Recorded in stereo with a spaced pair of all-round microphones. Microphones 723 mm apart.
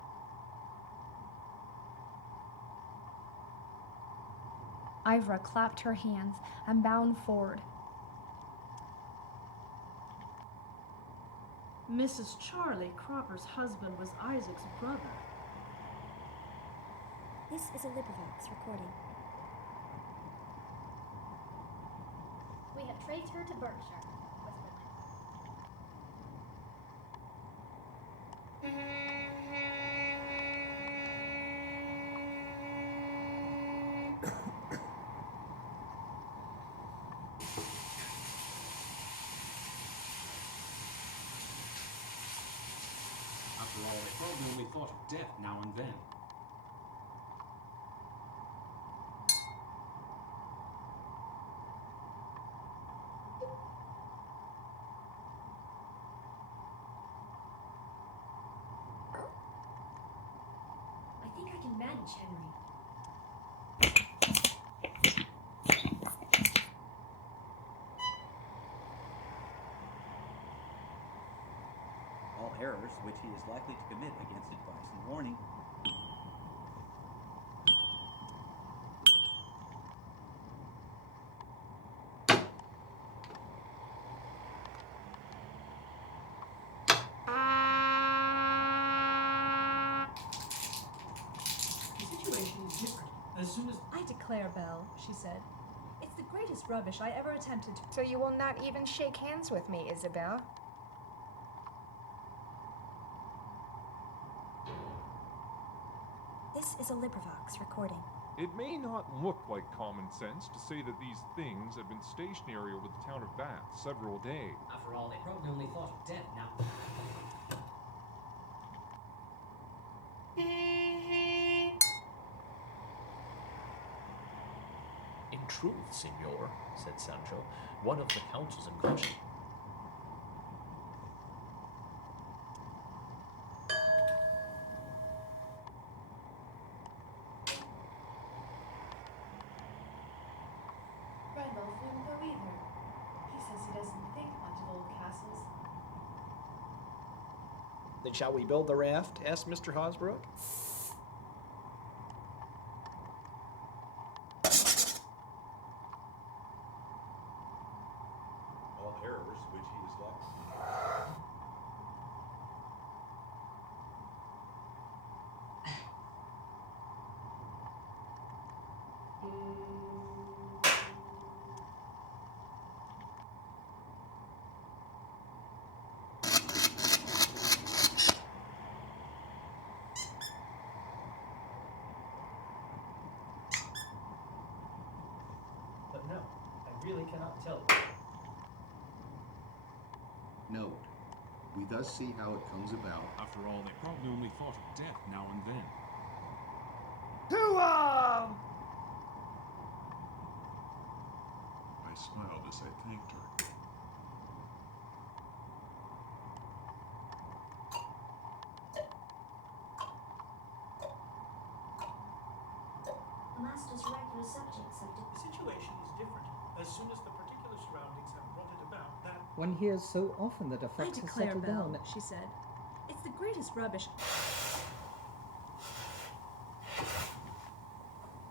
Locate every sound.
5.0 s a woman speaking: 45° left (ahead or behind), 0.6 m
11.9 s a woman speaking: 20° right (ahead or behind), 1.8 m
17.5 s a woman speaking: 10° right (ahead or behind), 0.8 m
22.7 s a woman speaking: 15° right (ahead or behind), 3.5 m
28.6 s a trumpet: 65° left (ahead or behind), 4 m
34.2 s a cough: 15° right (ahead or behind), 0.8 m
37.4 s frying: 10° left (ahead or behind), 3.5 m
43.6 s a man speaking: 25° right (ahead or behind), 3 m
49.3 s a bell: 60° left (ahead or behind), 2.5 m
53.4 s a cowbell: 55° right (ahead or behind), 9 m
59.1 s a clink: 85° left, 1.7 m
61.2 s a woman speaking: 10° right (ahead or behind), 5 m
63.8 s a pop: 10° left (ahead or behind), 0.7 m
68.0 s a violin: 30° right (ahead or behind), 6.5 m
72.4 s a man speaking: 5° left (ahead or behind), 1.4 m
75.8 s a bell: 25° right (ahead or behind), 0.5 m
82.3 s a door slam: centre (ahead or behind), 1.8 m
87.3 s a trumpet: 25° right (ahead or behind), 0.6 m
90.2 s crumpling: 70° right (ahead or behind), 6 m
92.0 s a man speaking: 20° right (ahead or behind), 8 m
93.9 s a woman speaking: 45° right (ahead or behind), 1.0 m
97.9 s a woman speaking: 50° right (ahead or behind), 0.9 m
104.7 s a thud: 35° right (ahead or behind), 7 m
106.5 s a woman speaking: 45° left (ahead or behind), 1.0 m
108.4 s a man speaking: centre (ahead or behind), 0.9 m
114.7 s a man speaking: 15° right (ahead or behind), 6 m
116.6 s a drawer: 60° left (ahead or behind), 2 m
120.4 s a trumpet: 75° right (ahead or behind), 2 m
121.8 s a bell: 5° left (ahead or behind), 0.5 m
125.3 s a man speaking: 60° left (ahead or behind), 1.4 m
128.1 s tapping: 15° right (ahead or behind), 4.5 m
133.7 s a chime: 70° right (ahead or behind), 4.5 m
137.5 s a snare drum: 70° right (ahead or behind), 7.5 m
141.3 s a woman speaking: 10° right (ahead or behind), 7 m
148.0 s a man speaking: 65° left (ahead or behind), 0.9 m
150.4 s a hiss: 70° right (ahead or behind), 5 m
154.4 s writing: 50° right (ahead or behind), 1.2 m
158.8 s a man speaking: 70° right (ahead or behind), 5 m
160.2 s a cat meowing: 50° right (ahead or behind), 1.7 m
165.4 s breathing: 80° right, 5 m
169.2 s a piano: 60° right (ahead or behind), 9 m
170.6 s a clap: 80° right, 4 m
176.2 s a camera shutter: 5° left (ahead or behind), 0.7 m
179.9 s a squeak: 80° right, 3 m
183.5 s a finger snap: 30° right (ahead or behind), 1.3 m
185.9 s a man speaking: 65° right (ahead or behind), 6 m
187.7 s a clap: 25° left (ahead or behind), 2.5 m
190.5 s a man speaking: 20° right (ahead or behind), 1.6 m
193.2 s a man speaking: 35° right (ahead or behind), 0.6 m
197.3 s a shout: 5° left (ahead or behind), 0.9 m
201.8 s a man speaking: 25° right (ahead or behind), 2 m
203.4 s breaking glass: 45° right (ahead or behind), 3 m
207.7 s ticking: 65° right (ahead or behind), 9.5 m
213.3 s a woman speaking: 85° right, 5.5 m
215.1 s a man speaking: 45° left (ahead or behind), 4 m
219.4 s a man speaking: 15° right (ahead or behind), 0.8 m
220.8 s a woman speaking: 15° left (ahead or behind), 1.4 m
224.0 s a whoosh: 80° right, 6.5 m